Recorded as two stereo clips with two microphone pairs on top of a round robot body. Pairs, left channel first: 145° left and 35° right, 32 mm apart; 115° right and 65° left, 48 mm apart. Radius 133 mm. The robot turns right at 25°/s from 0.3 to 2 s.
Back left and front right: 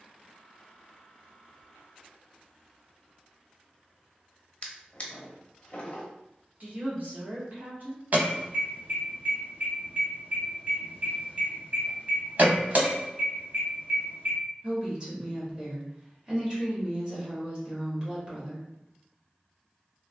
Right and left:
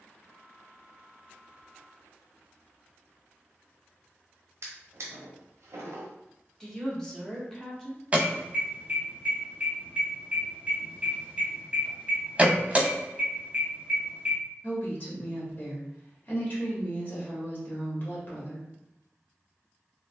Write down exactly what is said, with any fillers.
Did you observe, Captain? Toby took me up there, and they treated me as if I was their own blood brother.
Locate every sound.
4.6 s a drawer: 90° left, 0.8 m
6.6 s a woman speaking: 35° right, 1.3 m
8.1 s an alarm: 5° left, 1.0 m
14.6 s a woman speaking: 100° right, 1.5 m